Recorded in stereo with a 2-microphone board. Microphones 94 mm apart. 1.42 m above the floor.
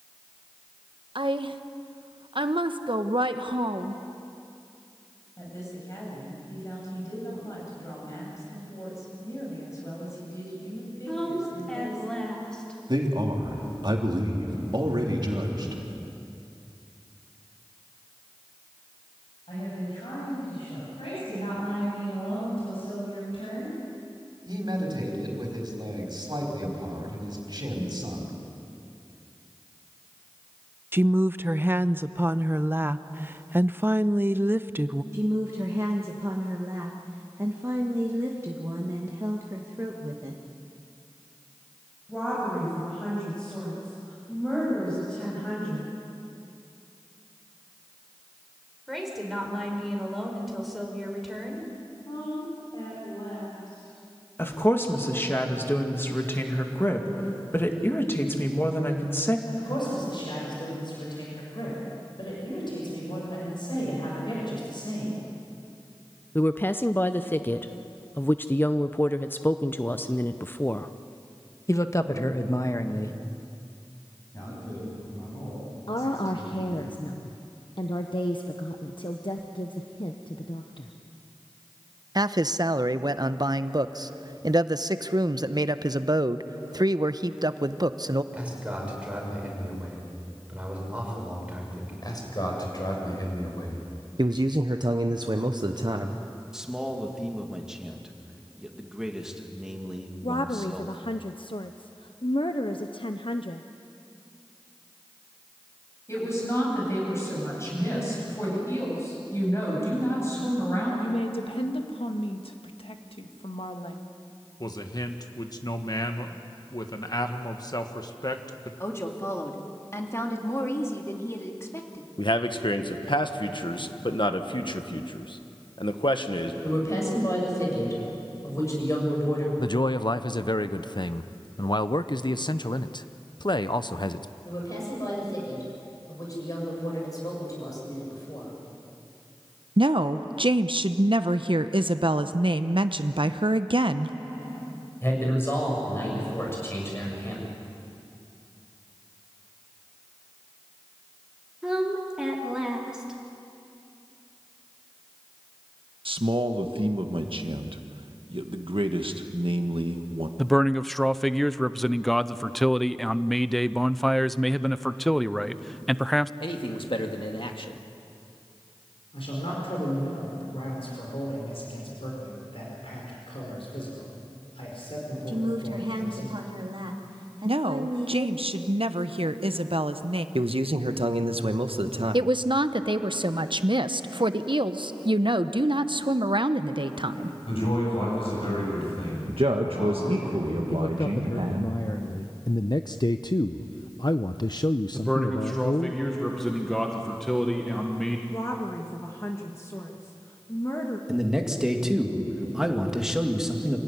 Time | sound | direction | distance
1.1 | a woman speaking | 65° right (ahead or behind) | 1.1 m
5.4 | a woman speaking | 35° left (ahead or behind) | 8 m
11.1 | a woman speaking | 10° left (ahead or behind) | 4.5 m
12.9 | a man speaking | 55° right (ahead or behind) | 3.5 m
19.5 | a man speaking | 70° left (ahead or behind) | 7.5 m
21.0 | a woman speaking | 75° left (ahead or behind) | 9 m
24.5 | a man speaking | 50° right (ahead or behind) | 4.5 m
30.9 | a woman speaking | 25° right (ahead or behind) | 0.6 m
35.1 | a woman speaking | 30° right (ahead or behind) | 1.5 m
42.1 | a woman speaking | 10° left (ahead or behind) | 7 m
48.9 | a woman speaking | centre (ahead or behind) | 4.5 m
52.0 | a woman speaking | 55° left (ahead or behind) | 4.5 m
54.4 | a woman speaking | 25° left (ahead or behind) | 2 m
59.5 | a woman speaking | 55° left (ahead or behind) | 7 m
66.3 | a woman speaking | 20° left (ahead or behind) | 0.6 m
71.7 | a man speaking | 35° left (ahead or behind) | 1.1 m
74.3 | a man speaking | 35° left (ahead or behind) | 9 m
75.9 | a woman speaking | 60° left (ahead or behind) | 1.1 m
82.2 | a man speaking | 45° right (ahead or behind) | 0.7 m
88.3 | a man speaking | 15° right (ahead or behind) | 6.5 m
92.0 | a man speaking | 45° left (ahead or behind) | 5.5 m
94.2 | a man speaking | 50° right (ahead or behind) | 0.8 m
96.5 | a man speaking | 5° right (ahead or behind) | 2.5 m
100.2 | a woman speaking | 65° left (ahead or behind) | 0.7 m
106.1 | a woman speaking | 30° left (ahead or behind) | 9.5 m
111.0 | a woman speaking | 90° left | 1.7 m
114.6 | a man speaking | 45° left (ahead or behind) | 1.5 m
118.8 | a woman speaking | 30° left (ahead or behind) | 2.5 m
122.2 | a man speaking | 60° left (ahead or behind) | 1.3 m
126.6 | a woman speaking | 35° left (ahead or behind) | 6.5 m
129.6 | a man speaking | 55° left (ahead or behind) | 0.6 m
134.4 | a woman speaking | 40° left (ahead or behind) | 7.5 m
139.8 | a woman speaking | 65° right (ahead or behind) | 0.6 m
145.0 | a man speaking | 25° left (ahead or behind) | 6.5 m
151.6 | a woman speaking | 10° right (ahead or behind) | 4 m
156.1 | a man speaking | 70° right (ahead or behind) | 1.4 m
160.4 | a man speaking | centre (ahead or behind) | 0.5 m
166.4 | a man speaking | 65° left (ahead or behind) | 1.8 m
169.1 | a man speaking | 85° left | 5 m
175.3 | a woman speaking | 60° right (ahead or behind) | 2.5 m
177.4 | a woman speaking | 85° right | 0.9 m
180.3 | a man speaking | 85° right | 1.1 m
182.1 | a woman speaking | 60° right (ahead or behind) | 0.8 m
187.4 | a man speaking | 85° left | 9.5 m
189.3 | a man speaking | 85° right | 1.5 m
190.7 | a man speaking | 50° left (ahead or behind) | 0.9 m
192.5 | a man speaking | 50° left (ahead or behind) | 0.5 m
194.9 | a man speaking | 5° left (ahead or behind) | 1.5 m
198.3 | a woman speaking | 30° left (ahead or behind) | 1.6 m
201.1 | a man speaking | 5° right (ahead or behind) | 2.5 m